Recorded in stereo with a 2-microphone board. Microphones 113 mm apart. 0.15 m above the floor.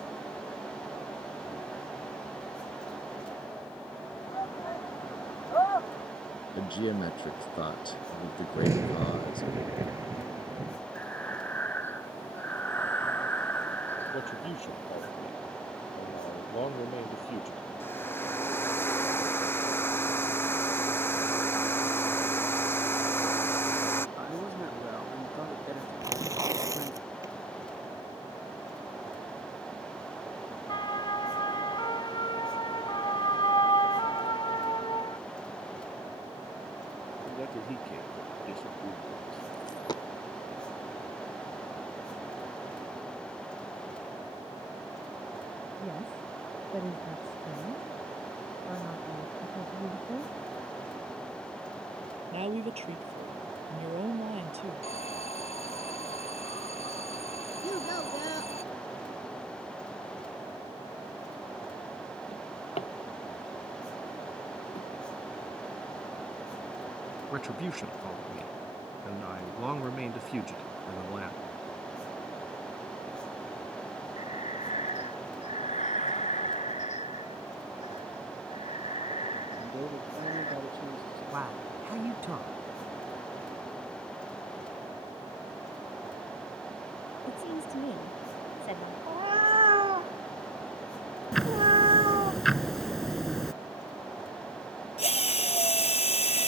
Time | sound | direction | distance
4.3 | a shout | 30° left (ahead or behind) | ?
6.5 | a man speaking | 45° left (ahead or behind) | ?
8.6 | a crack | 30° right (ahead or behind) | ?
10.9 | breathing | 15° left (ahead or behind) | ?
14.1 | a man speaking | 70° left (ahead or behind) | ?
17.8 | a hair dryer | 20° left (ahead or behind) | ?
24.2 | a man speaking | 20° right (ahead or behind) | ?
26.0 | tearing paper | 30° right (ahead or behind) | ?
30.7 | a siren | 40° left (ahead or behind) | ?
37.2 | a man speaking | 5° left (ahead or behind) | ?
39.5 | a dropped coin | 40° left (ahead or behind) | ?
45.8 | a woman speaking | 5° right (ahead or behind) | ?
52.3 | a woman speaking | 70° right (ahead or behind) | ?
54.8 | an alarm | 65° left (ahead or behind) | ?
57.6 | a child speaking | 40° left (ahead or behind) | ?
62.3 | a drawer | 70° left (ahead or behind) | ?
67.3 | a man speaking | centre (ahead or behind) | ?
74.2 | breathing | 80° left | ?
79.5 | a man speaking | 35° right (ahead or behind) | ?
81.3 | a man speaking | 20° right (ahead or behind) | ?
87.3 | a woman speaking | 80° left | ?
89.1 | a cat meowing | 50° right (ahead or behind) | ?
91.3 | ticking | 5° left (ahead or behind) | ?
95.0 | a drill | 65° left (ahead or behind) | ?